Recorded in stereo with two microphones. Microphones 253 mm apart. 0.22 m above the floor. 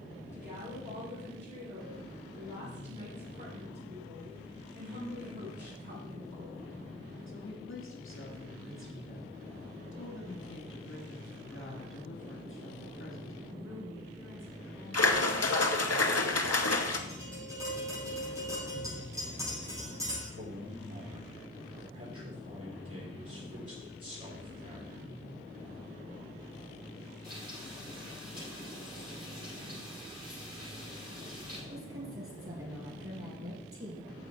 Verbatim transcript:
Gather all the country over, the last night's apartment to behold, and humbly approach counting the gold. Till he placed himself in the princely bed, told him he came to bring him from God deliverance from the present and ruined appearance of the petrified gaze fixed itself at him. This consists of an electromagnet T.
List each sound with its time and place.
0.3 s a woman speaking: 45° right (ahead or behind), 5 m
7.3 s a woman speaking: 60° left (ahead or behind), 3 m
13.5 s a woman speaking: 10° right (ahead or behind), 2 m
14.9 s a splash: 80° left, 0.8 m
17.1 s tapping: 10° right (ahead or behind), 5 m
20.4 s a man speaking: 65° right (ahead or behind), 4 m
27.2 s frying: 40° right (ahead or behind), 5.5 m
31.7 s a woman speaking: 60° right (ahead or behind), 3.5 m